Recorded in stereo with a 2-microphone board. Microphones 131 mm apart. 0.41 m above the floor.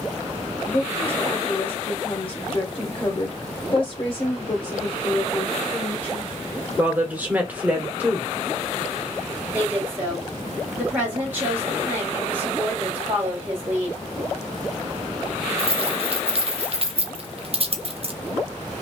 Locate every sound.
0.7 s a woman speaking: 40° left (ahead or behind), 1.6 m
6.8 s a woman speaking: 10° right (ahead or behind), 1.0 m
9.5 s a woman speaking: 15° right (ahead or behind), 1.7 m
15.6 s keys jangling: 50° right (ahead or behind), 0.6 m